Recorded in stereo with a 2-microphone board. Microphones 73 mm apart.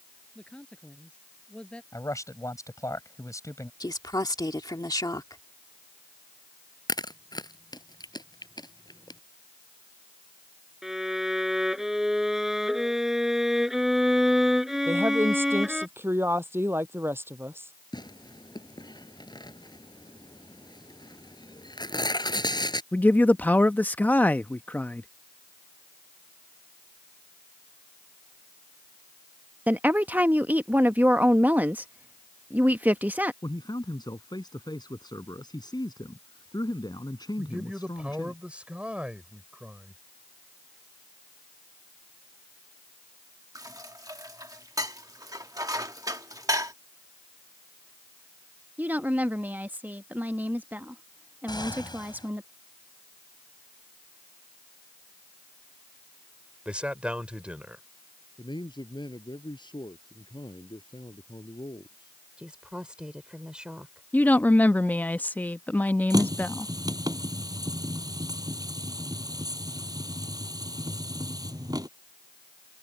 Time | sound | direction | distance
0.3 | a man speaking | 15° left (ahead or behind) | ?
1.9 | a man speaking | 45° left (ahead or behind) | ?
3.8 | a woman speaking | 60° left (ahead or behind) | ?
6.9 | chewing | 65° left (ahead or behind) | ?
10.8 | a violin | 5° right (ahead or behind) | ?
14.9 | a woman speaking | 30° right (ahead or behind) | ?
17.9 | tearing paper | 70° left (ahead or behind) | ?
22.9 | a man speaking | 20° left (ahead or behind) | ?
29.7 | a woman speaking | 25° right (ahead or behind) | ?
33.4 | a man speaking | 65° left (ahead or behind) | ?
37.4 | a man speaking | 15° right (ahead or behind) | ?
43.5 | dishes clattering | 50° right (ahead or behind) | ?
48.8 | a woman speaking | 25° right (ahead or behind) | ?
51.5 | an explosion | 75° left (ahead or behind) | ?
56.6 | a man speaking | 15° right (ahead or behind) | ?
58.4 | a man speaking | 85° left | ?
62.4 | a woman speaking | 10° right (ahead or behind) | ?
64.1 | a woman speaking | 20° left (ahead or behind) | ?
66.1 | a running tap | 60° right (ahead or behind) | ?